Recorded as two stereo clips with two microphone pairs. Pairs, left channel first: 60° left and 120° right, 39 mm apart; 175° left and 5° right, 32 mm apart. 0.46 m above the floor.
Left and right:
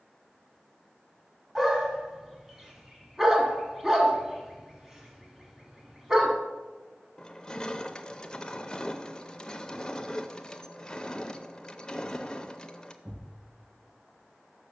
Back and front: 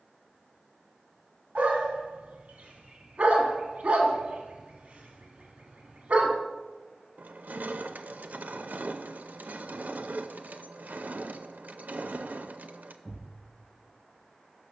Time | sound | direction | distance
1.6 | a dog barking | 45° right | 1.7 m
7.2 | crushing | 10° right | 0.5 m
13.1 | a thud | 90° right | 3.5 m